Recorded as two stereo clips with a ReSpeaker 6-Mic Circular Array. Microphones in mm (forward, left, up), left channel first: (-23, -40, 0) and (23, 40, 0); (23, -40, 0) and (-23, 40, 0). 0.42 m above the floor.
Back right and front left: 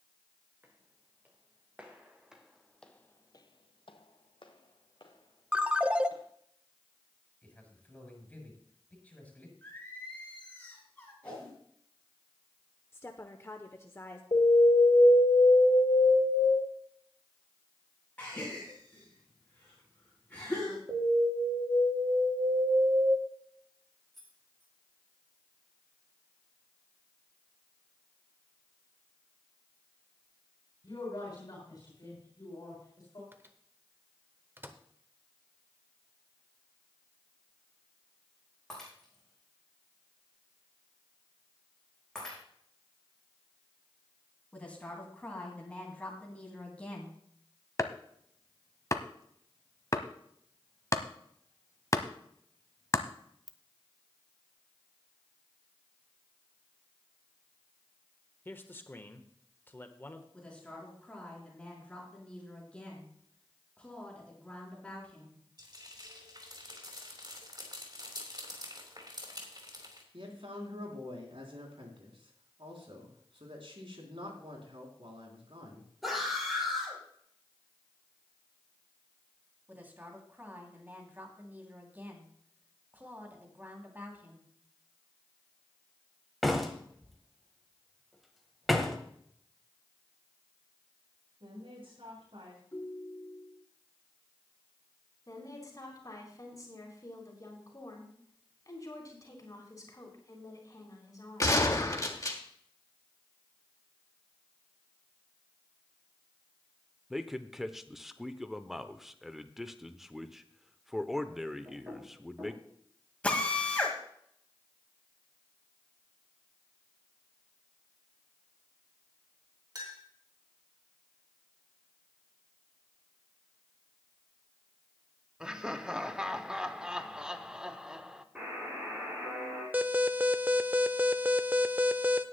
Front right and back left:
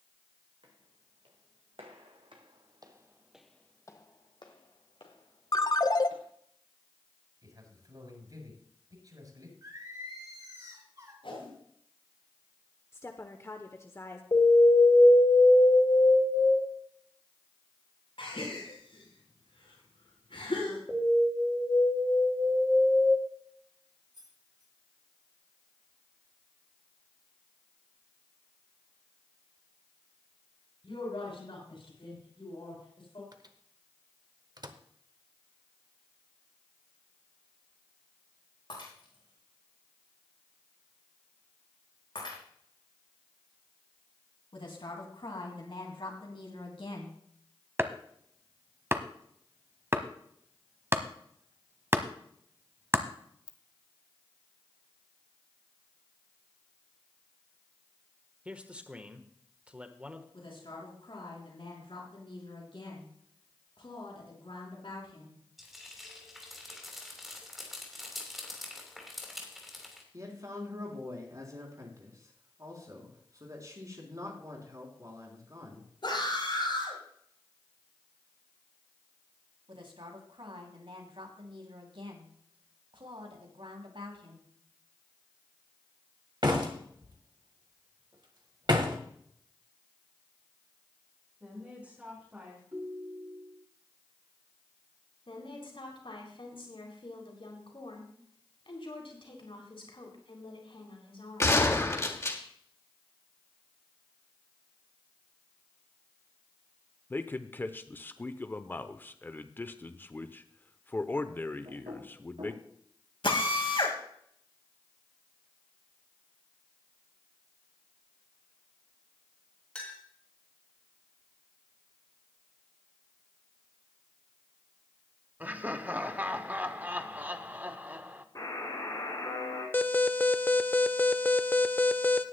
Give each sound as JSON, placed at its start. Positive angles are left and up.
{"t": 0.6, "sound": "footsteps", "azimuth_deg": 125, "distance_m": 3.5}
{"t": 5.5, "sound": "a ringtone", "azimuth_deg": -15, "distance_m": 0.7}
{"t": 7.4, "sound": "a man speaking", "azimuth_deg": 165, "distance_m": 6.5}
{"t": 9.6, "sound": "singing", "azimuth_deg": 165, "distance_m": 5.0}
{"t": 11.2, "sound": "a whoosh", "azimuth_deg": -45, "distance_m": 8.0}
{"t": 12.9, "sound": "a woman speaking", "azimuth_deg": -85, "distance_m": 0.9}
{"t": 14.3, "sound": "an alarm", "azimuth_deg": -95, "distance_m": 3.5}
{"t": 18.2, "sound": "a gasp", "azimuth_deg": -45, "distance_m": 8.0}
{"t": 20.9, "sound": "an alarm", "azimuth_deg": 20, "distance_m": 4.0}
{"t": 24.1, "sound": "keys jangling", "azimuth_deg": 155, "distance_m": 6.0}
{"t": 30.8, "sound": "a woman speaking", "azimuth_deg": -75, "distance_m": 5.0}
{"t": 33.3, "sound": "a microwave", "azimuth_deg": 120, "distance_m": 0.9}
{"t": 38.7, "sound": "breaking glass", "azimuth_deg": -35, "distance_m": 6.5}
{"t": 44.5, "sound": "a woman speaking", "azimuth_deg": -45, "distance_m": 2.5}
{"t": 47.8, "sound": "chopping", "azimuth_deg": -175, "distance_m": 0.9}
{"t": 53.5, "sound": "a ringtone", "azimuth_deg": -30, "distance_m": 1.2}
{"t": 58.5, "sound": "a man speaking", "azimuth_deg": -170, "distance_m": 1.2}
{"t": 60.3, "sound": "a woman speaking", "azimuth_deg": -40, "distance_m": 4.0}
{"t": 65.6, "sound": "frying", "azimuth_deg": 30, "distance_m": 2.5}
{"t": 70.1, "sound": "a man speaking", "azimuth_deg": 70, "distance_m": 3.5}
{"t": 76.0, "sound": "a scream", "azimuth_deg": -25, "distance_m": 6.5}
{"t": 79.7, "sound": "a woman speaking", "azimuth_deg": 130, "distance_m": 3.0}
{"t": 86.4, "sound": "a door slam", "azimuth_deg": 150, "distance_m": 1.7}
{"t": 91.4, "sound": "a woman speaking", "azimuth_deg": 45, "distance_m": 5.0}
{"t": 92.7, "sound": "a ringtone", "azimuth_deg": 180, "distance_m": 2.5}
{"t": 95.3, "sound": "a woman speaking", "azimuth_deg": -70, "distance_m": 4.0}
{"t": 101.4, "sound": "a gunshot", "azimuth_deg": -95, "distance_m": 1.7}
{"t": 107.1, "sound": "a man speaking", "azimuth_deg": -20, "distance_m": 0.8}
{"t": 111.7, "sound": "knocking", "azimuth_deg": 120, "distance_m": 5.0}
{"t": 113.2, "sound": "a drill", "azimuth_deg": -45, "distance_m": 2.0}
{"t": 119.8, "sound": "a clink", "azimuth_deg": 15, "distance_m": 3.0}
{"t": 125.4, "sound": "laughter", "azimuth_deg": 120, "distance_m": 0.7}
{"t": 128.3, "sound": "a buzzer", "azimuth_deg": -15, "distance_m": 6.5}
{"t": 129.7, "sound": "an alarm", "azimuth_deg": 0, "distance_m": 0.6}